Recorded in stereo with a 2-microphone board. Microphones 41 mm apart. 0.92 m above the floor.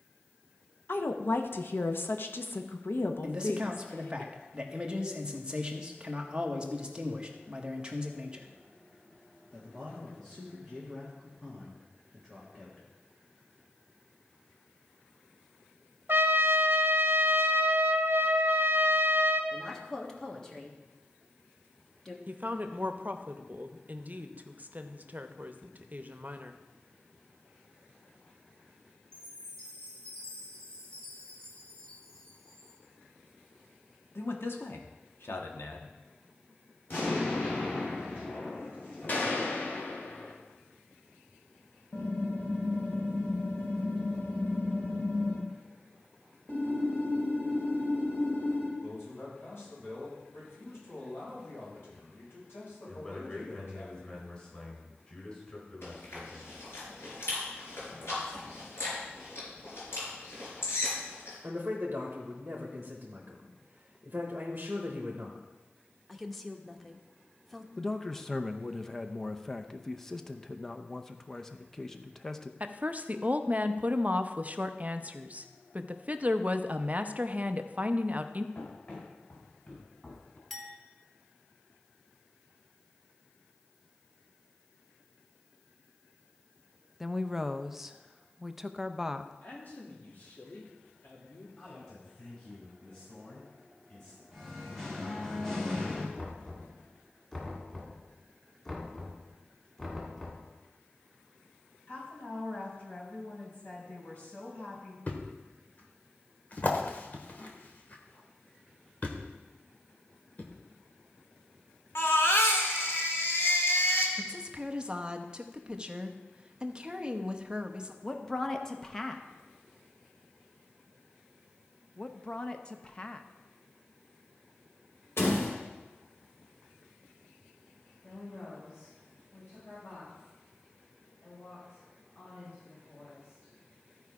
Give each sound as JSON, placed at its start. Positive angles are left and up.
{"t": 0.9, "sound": "a woman speaking", "side_deg": 60, "distance_m": 0.8}
{"t": 3.2, "sound": "a man speaking", "side_deg": -25, "distance_m": 1.2}
{"t": 9.5, "sound": "a man speaking", "side_deg": 10, "distance_m": 2.0}
{"t": 16.1, "sound": "a trumpet", "side_deg": -60, "distance_m": 0.6}
{"t": 19.5, "sound": "a woman speaking", "side_deg": 15, "distance_m": 1.5}
{"t": 22.3, "sound": "a woman speaking", "side_deg": -45, "distance_m": 0.7}
{"t": 29.1, "sound": "a chime", "side_deg": 20, "distance_m": 1.9}
{"t": 34.1, "sound": "a man speaking", "side_deg": 65, "distance_m": 1.2}
{"t": 36.9, "sound": "an explosion", "side_deg": 55, "distance_m": 5.0}
{"t": 39.1, "sound": "a gunshot", "side_deg": 45, "distance_m": 1.7}
{"t": 41.9, "sound": "typing on a keyboard", "side_deg": 60, "distance_m": 2.5}
{"t": 48.8, "sound": "a man speaking", "side_deg": 65, "distance_m": 5.5}
{"t": 52.9, "sound": "a man speaking", "side_deg": 30, "distance_m": 4.0}
{"t": 55.8, "sound": "chewing", "side_deg": 75, "distance_m": 4.5}
{"t": 61.4, "sound": "a man speaking", "side_deg": -40, "distance_m": 1.2}
{"t": 66.1, "sound": "a woman speaking", "side_deg": 5, "distance_m": 0.8}
{"t": 67.8, "sound": "a man speaking", "side_deg": 10, "distance_m": 0.6}
{"t": 72.6, "sound": "a woman speaking", "side_deg": -40, "distance_m": 0.5}
{"t": 78.5, "sound": "running footsteps", "side_deg": 40, "distance_m": 5.0}
{"t": 80.5, "sound": "a clink", "side_deg": 5, "distance_m": 1.3}
{"t": 87.0, "sound": "a woman speaking", "side_deg": -10, "distance_m": 0.5}
{"t": 89.4, "sound": "a man speaking", "side_deg": 40, "distance_m": 2.5}
{"t": 91.6, "sound": "a man speaking", "side_deg": 40, "distance_m": 5.5}
{"t": 94.3, "sound": "singing", "side_deg": 10, "distance_m": 2.5}
{"t": 96.2, "sound": "knocking", "side_deg": 15, "distance_m": 2.0}
{"t": 101.9, "sound": "a woman speaking", "side_deg": 45, "distance_m": 3.5}
{"t": 105.1, "sound": "a thud", "side_deg": 40, "distance_m": 1.3}
{"t": 112.0, "sound": "a baby crying", "side_deg": 75, "distance_m": 1.2}
{"t": 114.2, "sound": "a woman speaking", "side_deg": -25, "distance_m": 0.8}
{"t": 118.0, "sound": "a woman speaking", "side_deg": 10, "distance_m": 0.7}
{"t": 122.0, "sound": "a woman speaking", "side_deg": 20, "distance_m": 0.6}
{"t": 125.2, "sound": "a door slam", "side_deg": 75, "distance_m": 3.0}
{"t": 128.0, "sound": "a woman speaking", "side_deg": 60, "distance_m": 5.0}